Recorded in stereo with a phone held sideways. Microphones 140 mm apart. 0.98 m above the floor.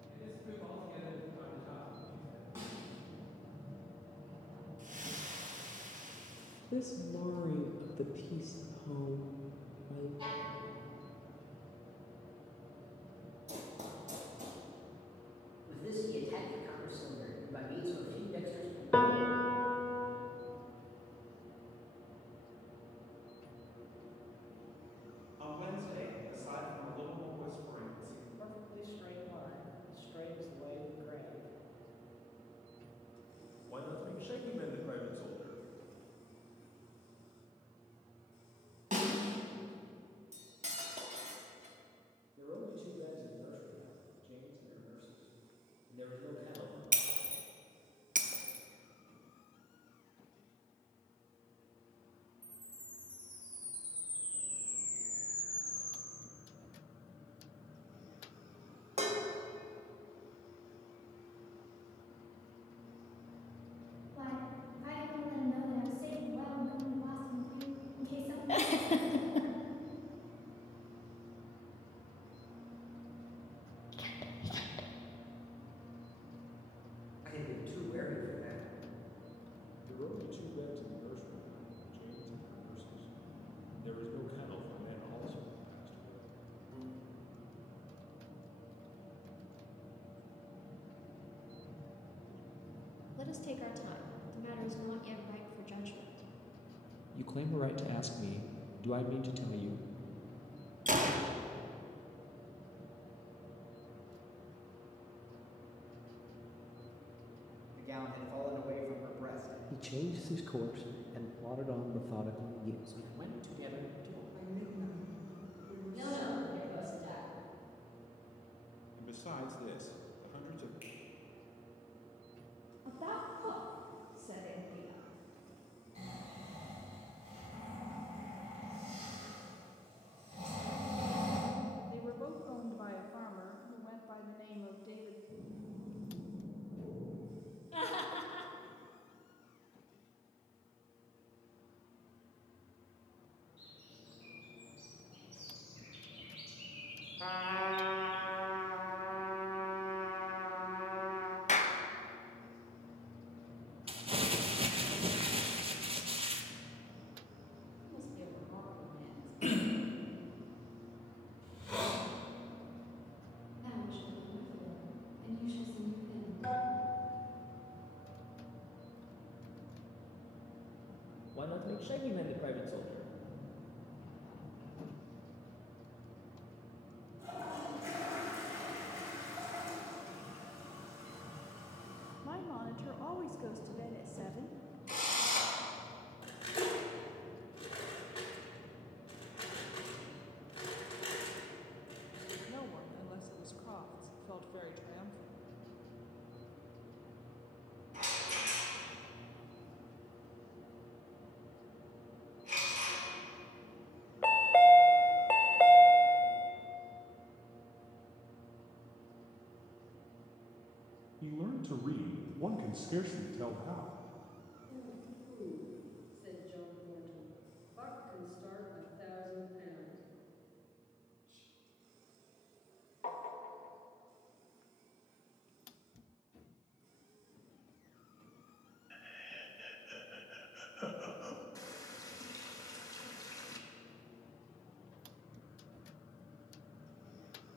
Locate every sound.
0.1 s a man speaking: 10° left (ahead or behind), 4 m
2.5 s a snare drum: 20° right (ahead or behind), 3.5 m
4.8 s a splash: 70° right (ahead or behind), 1.0 m
6.7 s a woman speaking: 55° left (ahead or behind), 0.6 m
10.2 s a violin: 40° right (ahead or behind), 3.5 m
13.5 s running footsteps: 55° right (ahead or behind), 1.9 m; by 14.6 s 65° right (ahead or behind), 2.5 m
15.7 s a man speaking: 15° right (ahead or behind), 3.5 m
18.9 s a piano: 10° left (ahead or behind), 1.0 m
25.4 s a woman speaking: 50° right (ahead or behind), 2.5 m
28.4 s a man speaking: 25° left (ahead or behind), 1.8 m
33.7 s a man speaking: 15° left (ahead or behind), 1.8 m
38.9 s a snare drum: 70° right (ahead or behind), 2.5 m
40.3 s cutlery clinking: 55° right (ahead or behind), 1.2 m
42.4 s a man speaking: 45° right (ahead or behind), 1.5 m
46.9 s breaking glass: 70° right (ahead or behind), 0.9 m
52.4 s a chime: 10° left (ahead or behind), 4 m
59.0 s dishes clattering: 55° right (ahead or behind), 1.0 m
64.2 s a woman speaking: 25° right (ahead or behind), 4 m
68.5 s a giggle: 55° left (ahead or behind), 0.7 m
73.9 s whispering: 25° left (ahead or behind), 0.6 m
77.2 s a man speaking: 10° left (ahead or behind), 2.5 m
79.9 s a man speaking: 45° left (ahead or behind), 1.2 m
86.7 s a piano: 30° right (ahead or behind), 1.3 m
93.2 s a woman speaking: 60° left (ahead or behind), 1.1 m
97.1 s a man speaking: 45° left (ahead or behind), 0.8 m
100.9 s a gunshot: 70° right (ahead or behind), 0.7 m
107.8 s a man speaking: 20° right (ahead or behind), 1.6 m
109.7 s a man speaking: centre (ahead or behind), 0.5 m
112.9 s a man speaking: 30° right (ahead or behind), 1.2 m
114.3 s a woman speaking: 25° right (ahead or behind), 2.5 m
115.9 s a woman speaking: 65° right (ahead or behind), 3.5 m
119.0 s a man speaking: 65° left (ahead or behind), 1.0 m
120.8 s a finger snap: 15° right (ahead or behind), 3 m
122.8 s a woman speaking: 50° right (ahead or behind), 0.9 m
126.0 s snoring: 50° right (ahead or behind), 3 m
131.9 s a woman speaking: 30° left (ahead or behind), 0.6 m
135.3 s breathing: 35° left (ahead or behind), 4 m
137.7 s laughter: 50° left (ahead or behind), 1.1 m
143.6 s a bird: 50° right (ahead or behind), 3.5 m
147.2 s a trumpet: 15° left (ahead or behind), 1.0 m
151.5 s a clap: 60° left (ahead or behind), 0.6 m
153.9 s crumpling: 45° right (ahead or behind), 0.7 m
157.8 s a woman speaking: 60° left (ahead or behind), 1.5 m
159.4 s throat clearing: 55° left (ahead or behind), 1.1 m
161.4 s a hiss: 10° left (ahead or behind), 2.5 m
163.6 s a woman speaking: 30° left (ahead or behind), 4 m
166.4 s a guitar: 10° left (ahead or behind), 2.5 m
171.3 s a man speaking: 55° left (ahead or behind), 0.6 m
177.2 s a toilet flushing: 20° right (ahead or behind), 2 m
182.2 s a woman speaking: 20° left (ahead or behind), 0.5 m
184.9 s a drill: 70° left (ahead or behind), 1.3 m
186.2 s cutlery clinking: 40° left (ahead or behind), 1.5 m
192.5 s a woman speaking: 35° left (ahead or behind), 0.7 m
197.9 s a rattle: 70° right (ahead or behind), 3 m
204.2 s a chime: 15° left (ahead or behind), 0.6 m
211.2 s a man speaking: 35° right (ahead or behind), 0.6 m
214.7 s a woman speaking: 5° right (ahead or behind), 3.5 m
221.3 s whispering: 65° right (ahead or behind), 1.6 m
223.0 s tapping: 65° left (ahead or behind), 0.9 m
228.9 s laughter: centre (ahead or behind), 1.0 m
231.6 s a running tap: 25° left (ahead or behind), 0.8 m